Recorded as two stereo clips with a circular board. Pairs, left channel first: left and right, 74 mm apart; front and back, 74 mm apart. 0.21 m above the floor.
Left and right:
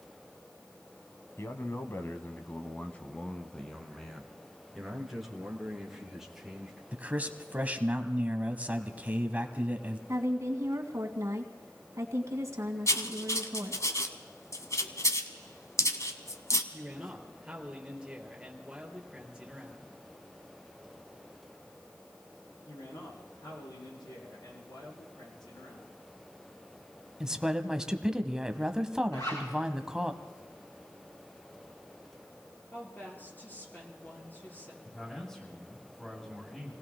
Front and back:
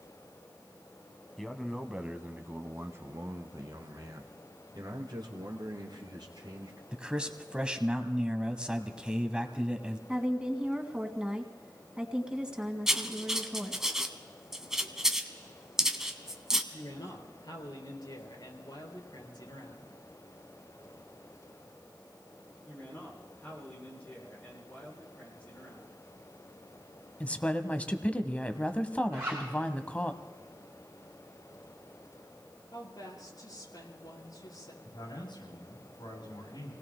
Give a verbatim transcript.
You ought to know better than to go to lunch alone with a young man. And I'm just wondering if she has changed. The crisp, fresh mountain air outside the cave acted as... Having been here a fortnight, I think it is time I sent you a report. He ran off, howling in the air and wildly prancing around. He ran off, howling in the air and wildly prancing around. In spite of my stupidity, I rather thought I could divine the cause. How best to spend one's who sent. Without answering, for I was more angry.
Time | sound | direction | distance
1.4 | a man speaking | 85° left | 1.1 m
6.9 | a man speaking | 120° right | 1.1 m
10.1 | a woman speaking | 105° right | 2 m
12.9 | writing | 100° left | 1.0 m
16.7 | a man speaking | 10° right | 3 m
22.6 | a man speaking | 75° left | 8.5 m
27.2 | a woman speaking | 25° right | 1.0 m
29.1 | a zipper | 120° left | 6 m
32.7 | a woman speaking | 25° left | 5 m
34.8 | a man speaking | 10° left | 8.5 m